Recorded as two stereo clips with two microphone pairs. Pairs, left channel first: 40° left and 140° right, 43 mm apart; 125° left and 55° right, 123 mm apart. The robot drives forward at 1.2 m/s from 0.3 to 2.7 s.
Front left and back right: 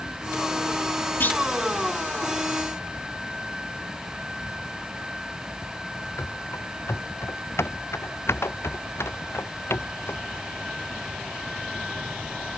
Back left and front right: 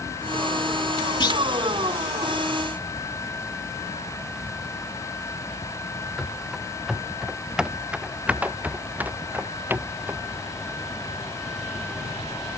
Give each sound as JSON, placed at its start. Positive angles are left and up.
{"t": 1.2, "sound": "a clunk", "azimuth_deg": 75}
{"t": 6.2, "sound": "running footsteps", "azimuth_deg": 40}